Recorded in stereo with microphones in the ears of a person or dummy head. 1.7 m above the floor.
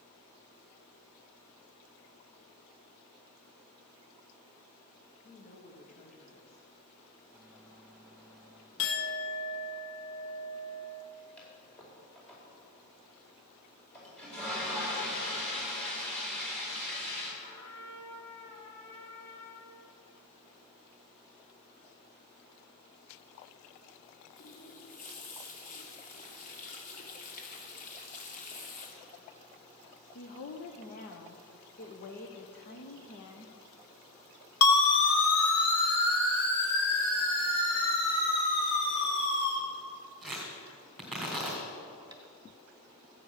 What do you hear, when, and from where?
5.2 s a woman speaking: 40° left (ahead or behind), 2.5 m
7.3 s a microwave: 5° right (ahead or behind), 1.9 m
8.8 s a clink: 60° left (ahead or behind), 1.3 m
11.4 s a toilet flushing: 10° left (ahead or behind), 4.5 m
17.4 s a trumpet: 15° left (ahead or behind), 2 m
24.4 s a running tap: 45° left (ahead or behind), 2 m
30.1 s a woman speaking: 50° left (ahead or behind), 1.1 m
34.6 s a siren: 60° left (ahead or behind), 2 m; by 39.5 s 65° left (ahead or behind), 5.5 m
40.2 s tearing paper: centre (ahead or behind), 2 m
42.1 s tapping: 20° right (ahead or behind), 1.0 m